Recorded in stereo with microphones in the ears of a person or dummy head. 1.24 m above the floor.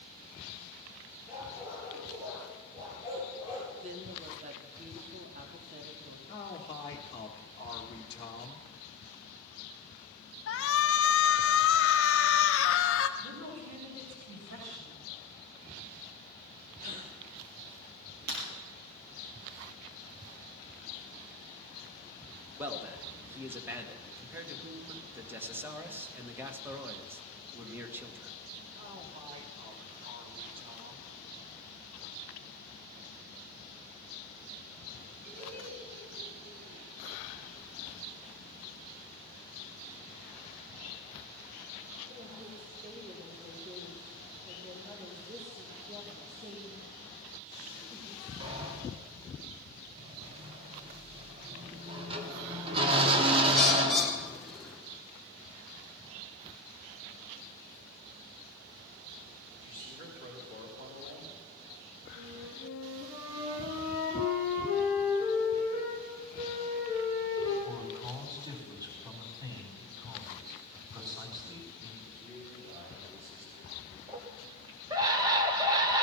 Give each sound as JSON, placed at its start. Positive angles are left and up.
{"t": 1.3, "sound": "a dog barking", "side_deg": -15, "distance_m": 6.0}
{"t": 3.8, "sound": "a woman speaking", "side_deg": -40, "distance_m": 2.5}
{"t": 6.3, "sound": "a man speaking", "side_deg": 30, "distance_m": 1.4}
{"t": 10.5, "sound": "a shout", "side_deg": 85, "distance_m": 0.6}
{"t": 13.2, "sound": "a woman speaking", "side_deg": -70, "distance_m": 5.5}
{"t": 16.8, "sound": "a gasp", "side_deg": -45, "distance_m": 2.0}
{"t": 18.3, "sound": "breaking glass", "side_deg": -60, "distance_m": 5.5}
{"t": 22.6, "sound": "a man speaking", "side_deg": -10, "distance_m": 1.7}
{"t": 28.8, "sound": "a man speaking", "side_deg": -30, "distance_m": 2.0}
{"t": 35.2, "sound": "laughter", "side_deg": -35, "distance_m": 8.0}
{"t": 42.1, "sound": "a woman speaking", "side_deg": -45, "distance_m": 3.5}
{"t": 48.4, "sound": "a sliding door", "side_deg": -30, "distance_m": 1.6}
{"t": 53.5, "sound": "a bird", "side_deg": 0, "distance_m": 3.0}
{"t": 59.5, "sound": "a man speaking", "side_deg": -55, "distance_m": 4.0}
{"t": 62.1, "sound": "a flute", "side_deg": -55, "distance_m": 9.5}
{"t": 67.7, "sound": "a man speaking", "side_deg": -25, "distance_m": 3.5}
{"t": 72.0, "sound": "a man speaking", "side_deg": -35, "distance_m": 3.5}
{"t": 74.1, "sound": "a scream", "side_deg": -20, "distance_m": 3.0}